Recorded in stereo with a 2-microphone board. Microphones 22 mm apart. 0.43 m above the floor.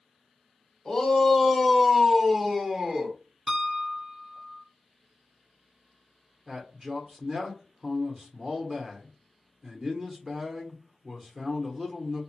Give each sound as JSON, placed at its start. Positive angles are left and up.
{"t": 0.8, "sound": "a shout", "side_deg": 25, "distance_m": 1.3}
{"t": 3.5, "sound": "a piano", "side_deg": -40, "distance_m": 0.6}
{"t": 6.5, "sound": "a man speaking", "side_deg": -20, "distance_m": 0.9}